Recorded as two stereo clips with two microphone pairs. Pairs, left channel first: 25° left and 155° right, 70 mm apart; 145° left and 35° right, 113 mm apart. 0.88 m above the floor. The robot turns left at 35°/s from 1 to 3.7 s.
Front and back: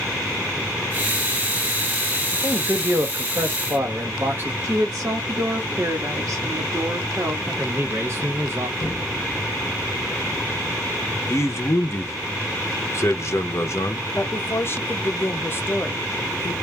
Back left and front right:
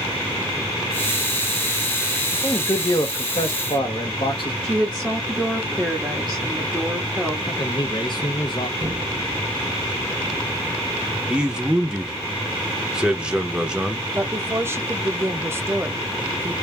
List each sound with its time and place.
2.3 s a man speaking: 155° right, 1.2 m; by 4.5 s 160° left, 1.2 m
4.6 s a woman speaking: 115° right, 1.3 m
7.5 s a man speaking: 170° left, 0.7 m
8.8 s an explosion: 5° left, 0.7 m
11.3 s a man speaking: 40° left, 0.7 m
14.2 s a woman speaking: 10° left, 0.7 m